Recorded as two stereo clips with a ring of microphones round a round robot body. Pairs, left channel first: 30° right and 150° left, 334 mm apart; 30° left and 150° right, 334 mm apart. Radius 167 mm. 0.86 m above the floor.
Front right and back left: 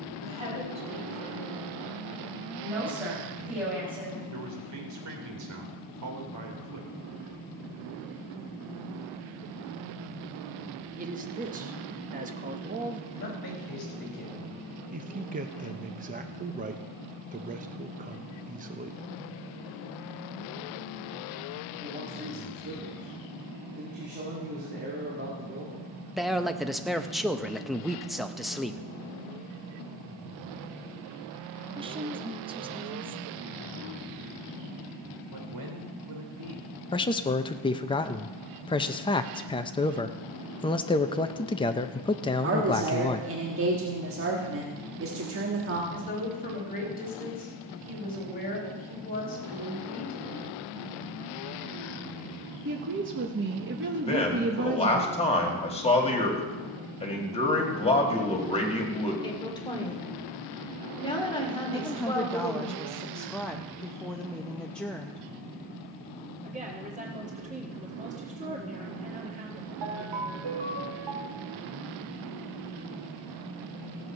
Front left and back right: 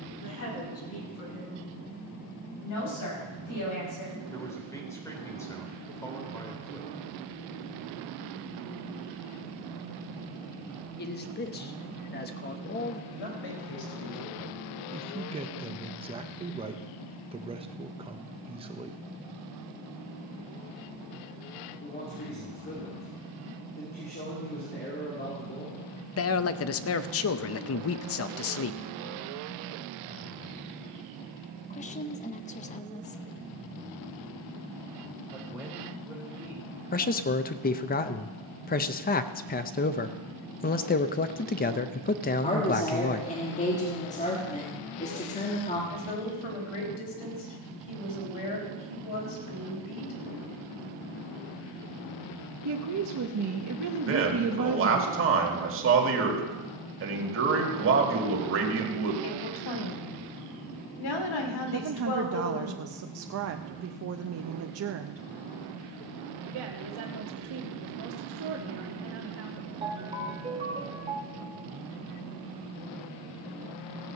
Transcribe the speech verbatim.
heaven to weep for me. No, sir, Theo answered. There was a faint scraping sound, followed by a click. It is this that has caused all. Not make haste to be here. If you get them exactly right, the rest will come easily. He wants reasons, didn't you show him he was an error about the door? Bare like the despair of children that can weep itself to sleep. Questions and exercises. But when would it be? Precious words would be forgotten. Precious facts passed over, unless they were collected together and put down in black and white. Our desire in engaging in this argument is to turn the topic. Though from a great distance he was aware that he was being beaten. He agrees with me. It really then, would be for the last time, I saw the Earth, an enduring globule of radiant blue. April twentieth. Now that I have eight hundred dollars was subscribed before the meeting adjourned. Again, the resemblance between them was most extraordinary and unaccountable.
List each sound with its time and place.
0.2 s a woman speaking: 80° left, 6.5 m
2.6 s a woman speaking: 65° left, 6.5 m
4.3 s a man speaking: 110° left, 3 m
11.0 s a man speaking: 85° left, 1.0 m
13.1 s a man speaking: 30° left, 5 m
14.9 s a man speaking: 165° left, 0.9 m
21.8 s a man speaking: 90° left, 3 m
26.2 s a man speaking: 60° left, 0.6 m
31.7 s a woman speaking: 85° left, 0.6 m
35.3 s a man speaking: 125° left, 3.5 m
36.9 s a man speaking: 25° left, 0.5 m
42.4 s a woman speaking: 100° left, 1.5 m
45.9 s a woman speaking: 35° left, 4 m
52.6 s a woman speaking: 165° right, 1.0 m
54.1 s a man speaking: 100° right, 2 m
59.2 s a woman speaking: 45° left, 2 m
61.7 s a woman speaking: 115° right, 0.5 m
66.4 s a woman speaking: 140° right, 1.6 m
69.8 s a ringtone: 135° left, 1.7 m